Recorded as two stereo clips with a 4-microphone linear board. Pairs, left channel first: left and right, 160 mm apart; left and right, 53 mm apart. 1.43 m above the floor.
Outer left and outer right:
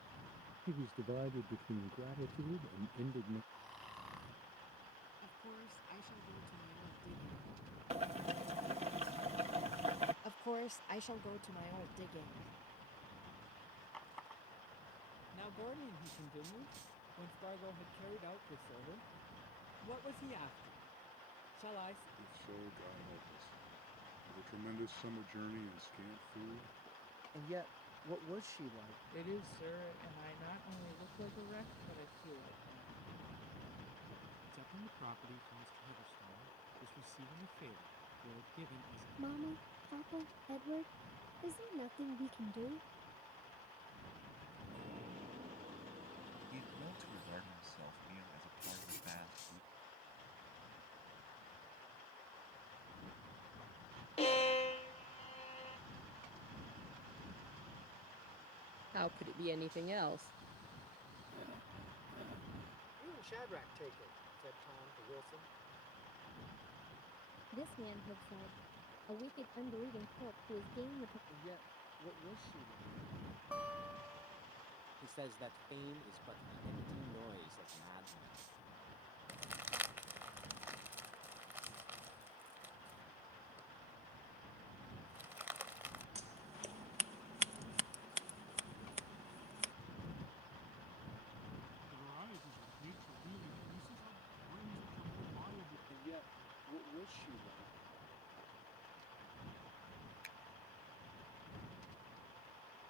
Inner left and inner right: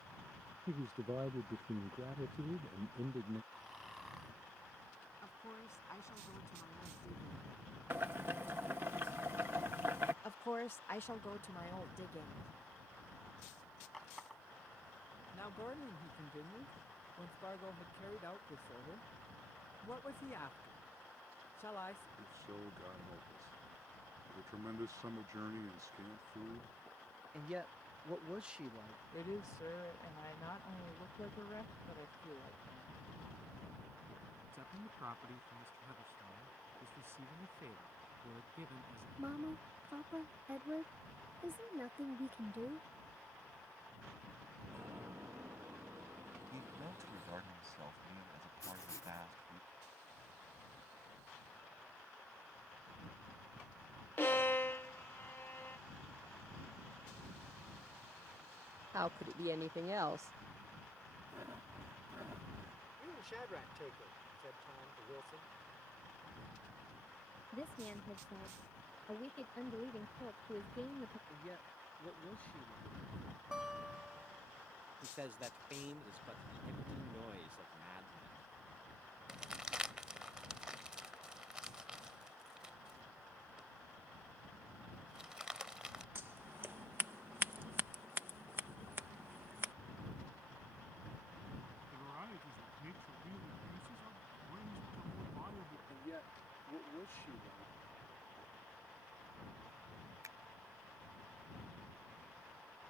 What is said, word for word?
It is divided between gratitude and indignation. Of course, I shall go to my old digging. Of course, I shall go to my old digging. Now, Gordon, he continued, when Spargo had carried out this order, what was he after? Shall I? If so, God help us. With a tremendous summer journey and scant food. And yet, what was she like? It is, sir, and I not only look like a wreck, but I feel like one. Accepting the property from Mister Heatherstone is receiving a favor, word given as a... Mama, Papa, Edward, is there nothing we can do? He meant to regard himself being as a part of the vast group. How could it be anything else? You and Shadrach take it, said Tom to Wilson. This man had said, a wicked, unbelieving corpse who is gaining the... And yet, what was she like? He says that fame is but the empty noise of madmen. The varieties of pigs or human pieces are brains of the whole body of it. And yet, what was she like?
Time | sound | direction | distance
0.7 | a man speaking | 65° right (ahead or behind) | ?
3.5 | snoring | centre (ahead or behind) | ?
5.2 | a woman speaking | 60° left (ahead or behind) | ?
7.9 | boiling | 40° right (ahead or behind) | ?
10.2 | a woman speaking | 50° left (ahead or behind) | ?
13.9 | a running tap | 5° left (ahead or behind) | ?
15.3 | a man speaking | 45° left (ahead or behind) | ?
22.2 | a man speaking | 70° right (ahead or behind) | ?
27.3 | a man speaking | 20° right (ahead or behind) | ?
29.1 | a woman speaking | 85° left | ?
34.5 | a man speaking | 45° right (ahead or behind) | ?
39.2 | a woman speaking | 40° right (ahead or behind) | ?
44.7 | a chime | 50° right (ahead or behind) | ?
46.5 | a man speaking | 75° right (ahead or behind) | ?
48.6 | writing | 85° left | ?
54.2 | a violin | 40° left (ahead or behind) | ?
58.9 | a woman speaking | 65° right (ahead or behind) | ?
61.3 | breathing | 60° right (ahead or behind) | ?
63.0 | a man speaking | centre (ahead or behind) | ?
67.5 | a woman speaking | 25° left (ahead or behind) | ?
71.3 | a man speaking | 25° left (ahead or behind) | ?
73.5 | a guitar | 10° right (ahead or behind) | ?
75.0 | a man speaking | 25° right (ahead or behind) | ?
79.3 | crumpling | 15° right (ahead or behind) | ?
86.2 | scissors | 45° right (ahead or behind) | ?
91.9 | a man speaking | 40° right (ahead or behind) | ?
95.9 | a man speaking | 45° left (ahead or behind) | ?
100.2 | a finger snap | 75° right (ahead or behind) | ?